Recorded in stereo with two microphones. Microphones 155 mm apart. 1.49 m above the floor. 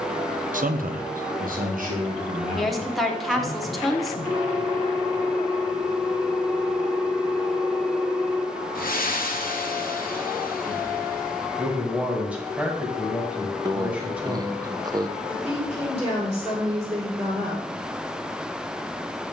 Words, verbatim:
Sometimes the sun shows through the Wer ist denn da in Capsules tanzen? The open water was practically up to the glacier top. The beam came down as suddenly as they had gone up.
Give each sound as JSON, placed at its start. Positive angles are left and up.
{"t": 0.5, "sound": "a man speaking", "side_deg": -60, "distance_m": 0.5}
{"t": 2.5, "sound": "a woman speaking", "side_deg": 0, "distance_m": 1.2}
{"t": 4.2, "sound": "a ringtone", "side_deg": -80, "distance_m": 4.5}
{"t": 8.8, "sound": "breathing", "side_deg": 70, "distance_m": 0.9}
{"t": 11.6, "sound": "a man speaking", "side_deg": -10, "distance_m": 1.8}
{"t": 13.7, "sound": "a microwave", "side_deg": -25, "distance_m": 0.5}
{"t": 15.3, "sound": "a woman speaking", "side_deg": -45, "distance_m": 4.5}